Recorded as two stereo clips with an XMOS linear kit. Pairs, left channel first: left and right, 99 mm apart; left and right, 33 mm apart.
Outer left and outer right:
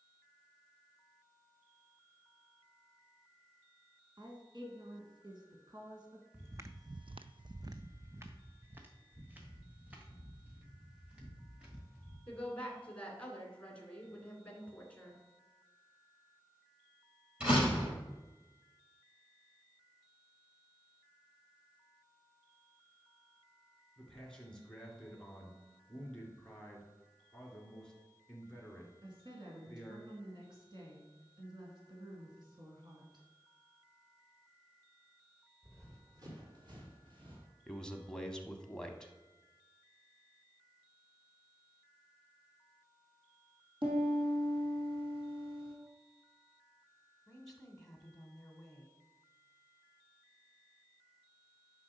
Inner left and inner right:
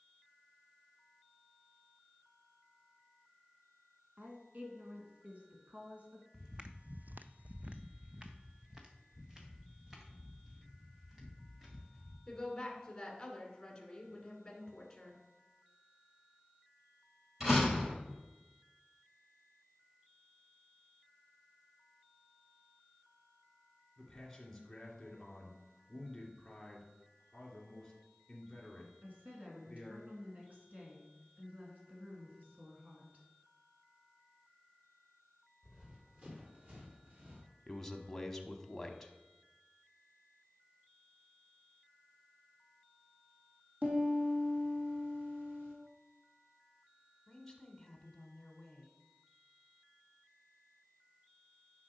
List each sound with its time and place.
4.2 s a woman speaking: 50° right (ahead or behind), 1.6 m
6.3 s footsteps: 20° right (ahead or behind), 0.8 m; by 12.2 s 15° right (ahead or behind), 4.5 m
12.3 s a woman speaking: 10° left (ahead or behind), 2.5 m
17.4 s a door slam: 15° right (ahead or behind), 4.5 m
24.0 s a man speaking: 5° left (ahead or behind), 3 m
29.0 s a woman speaking: 50° right (ahead or behind), 2 m
35.6 s running footsteps: 30° right (ahead or behind), 2.5 m; by 37.5 s 55° right (ahead or behind), 4 m
37.7 s a man speaking: 10° left (ahead or behind), 1.0 m
43.8 s a piano: 65° right (ahead or behind), 3 m
47.3 s a woman speaking: 5° left (ahead or behind), 1.1 m